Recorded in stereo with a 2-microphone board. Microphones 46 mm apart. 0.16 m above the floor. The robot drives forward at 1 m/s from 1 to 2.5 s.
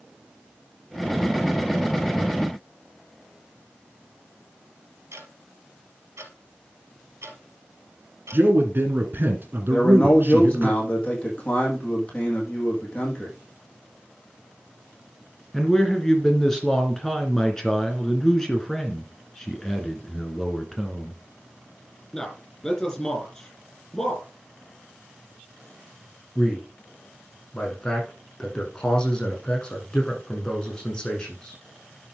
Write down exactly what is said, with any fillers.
Joe would then repent of the There were no hills now that they could climb to obtain a view of the country. "And where have you been this long time, my child, and who's your friend?" she added in a lower tone. "Now, let us march. March." Read. By the fact that their causes and effects are different from those of sensations.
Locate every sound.
5.1 s ticking: 70° right (ahead or behind), 4 m
8.3 s a man speaking: 50° right (ahead or behind), 1.7 m
9.7 s a man speaking: 30° left (ahead or behind), 6 m
15.5 s a man speaking: 10° left (ahead or behind), 2 m
22.1 s a man speaking: 15° left (ahead or behind), 5.5 m
26.4 s a man speaking: 20° left (ahead or behind), 6.5 m